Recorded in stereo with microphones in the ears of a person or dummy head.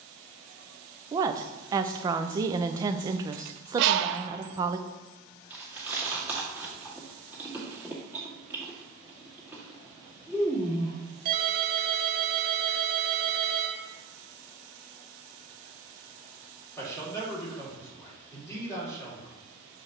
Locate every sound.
1.1 s a woman speaking: 30° right (ahead or behind), 0.5 m
3.8 s a bird: 65° right (ahead or behind), 0.6 m
5.5 s chewing: 20° right (ahead or behind), 1.8 m
11.2 s a ringtone: 50° right (ahead or behind), 1.6 m
16.8 s a man speaking: 25° left (ahead or behind), 3 m